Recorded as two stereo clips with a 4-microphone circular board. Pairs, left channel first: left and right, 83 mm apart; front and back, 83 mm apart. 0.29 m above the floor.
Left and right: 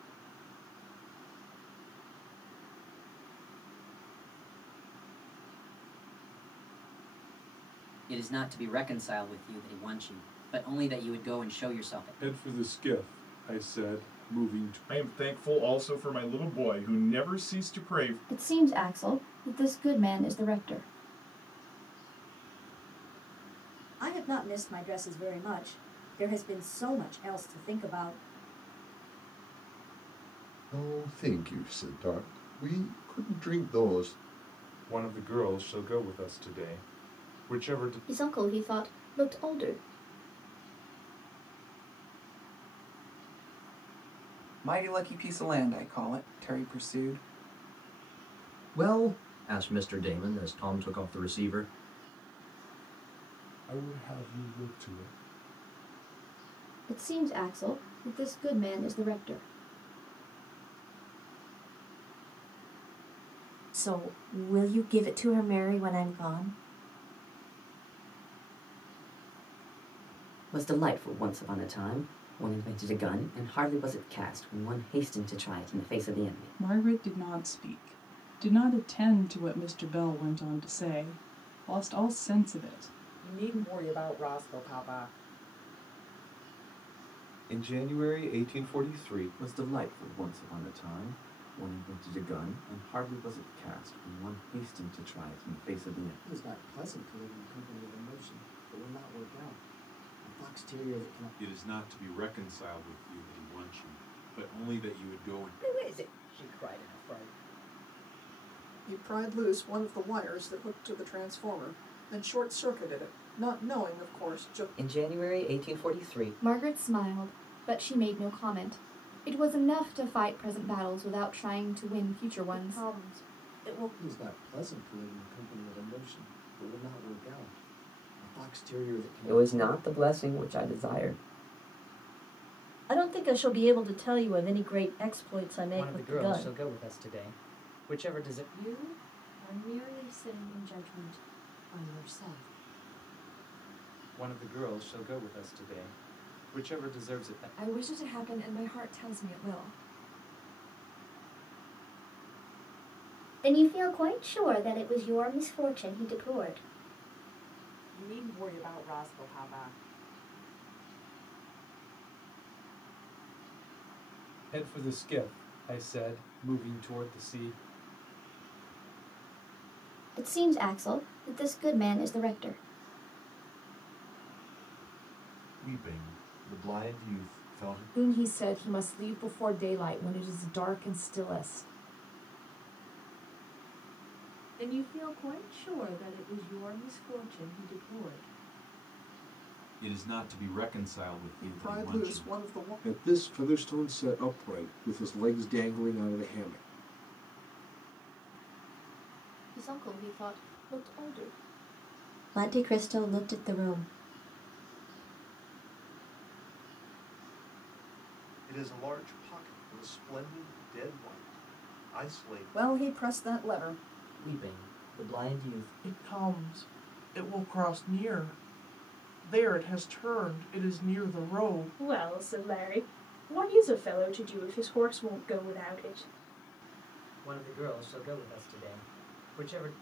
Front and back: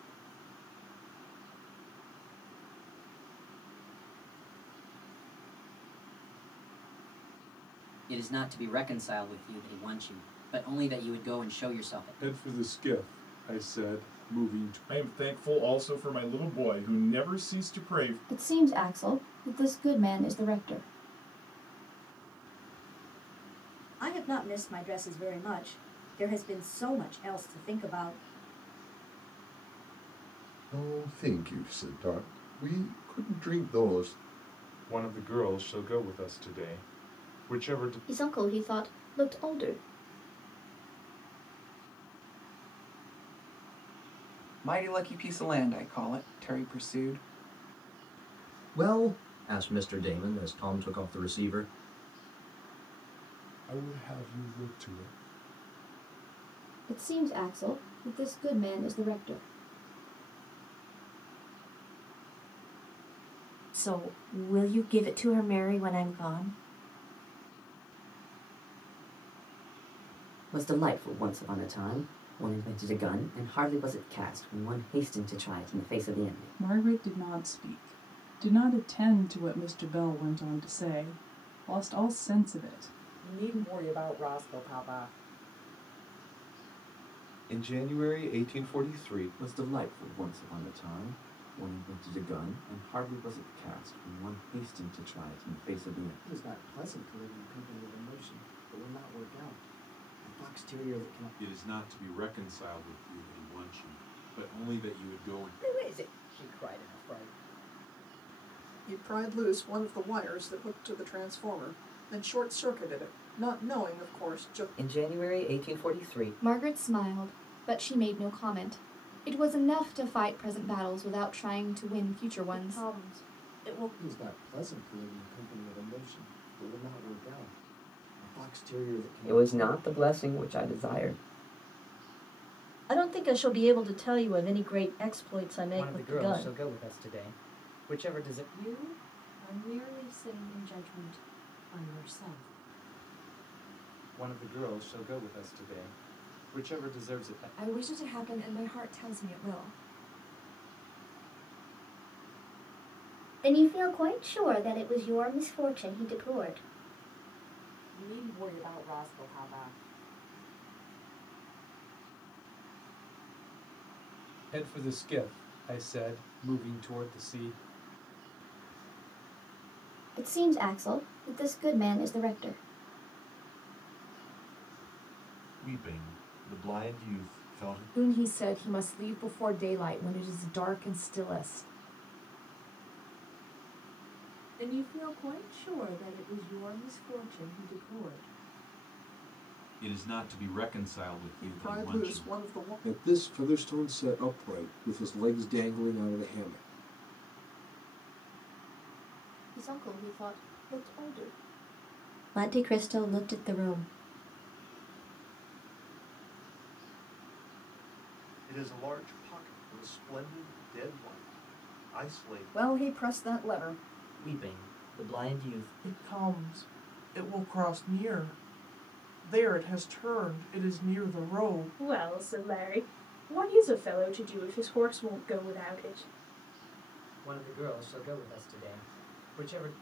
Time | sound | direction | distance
8.1 | a man speaking | 155° right | 1.8 m
12.2 | a man speaking | 150° right | 1.4 m
14.9 | a man speaking | 160° left | 2.5 m
18.3 | a woman speaking | 155° right | 1.9 m
24.0 | a woman speaking | 70° right | 1.6 m
30.7 | a man speaking | 155° left | 0.9 m
34.9 | a man speaking | 55° right | 1.0 m
38.1 | a woman speaking | 50° right | 1.0 m
44.6 | a woman speaking | 70° right | 1.4 m
48.8 | a man speaking | 160° right | 2.5 m
53.7 | a man speaking | 100° left | 1.0 m
56.9 | a woman speaking | 175° left | 2 m
63.7 | a woman speaking | 55° right | 1.1 m
70.5 | a man speaking | straight behind | 1.7 m
76.6 | a woman speaking | 170° left | 2.0 m
83.2 | a woman speaking | 155° left | 1.3 m
87.5 | a man speaking | 50° right | 0.9 m
89.4 | a man speaking | 165° right | 1.8 m
96.2 | a man speaking | 120° right | 2.0 m
101.4 | a man speaking | 155° right | 1.4 m
105.6 | a man speaking | 40° left | 1.0 m
108.9 | a woman speaking | 135° right | 1.5 m
114.8 | a man speaking | 20° right | 1.0 m
116.4 | a woman speaking | 70° right | 0.9 m
122.5 | a woman speaking | 65° right | 1.3 m
124.0 | a man speaking | 170° right | 2 m
129.2 | a man speaking | 60° right | 1.1 m
132.9 | a woman speaking | 115° right | 0.9 m
135.8 | a man speaking | 25° left | 0.9 m
138.5 | a woman speaking | 120° right | 1.5 m
144.2 | a man speaking | 170° right | 1.1 m
147.6 | a woman speaking | 140° right | 1.0 m
153.4 | a woman speaking | 130° left | 1.4 m
157.9 | a woman speaking | 165° left | 2.5 m
164.5 | a man speaking | 120° left | 0.9 m
170.2 | a woman speaking | straight behind | 1.3 m
175.6 | a man speaking | 105° right | 1.8 m
177.9 | a woman speaking | 50° left | 1.1 m
184.6 | a woman speaking | 165° right | 1.9 m
189.8 | a man speaking | 75° right | 1.8 m
191.4 | a woman speaking | 60° right | 1.4 m
192.8 | a man speaking | 165° left | 2 m
199.6 | a woman speaking | 170° left | 1.9 m
202.3 | a woman speaking | 120° right | 1.3 m
208.5 | a man speaking | 170° right | 1.6 m
212.5 | a woman speaking | 65° right | 1.3 m
214.2 | a man speaking | 95° right | 1.5 m
215.8 | a woman speaking | 160° left | 1.5 m
221.8 | a woman speaking | 145° left | 1.6 m
227.2 | a man speaking | 155° right | 2.5 m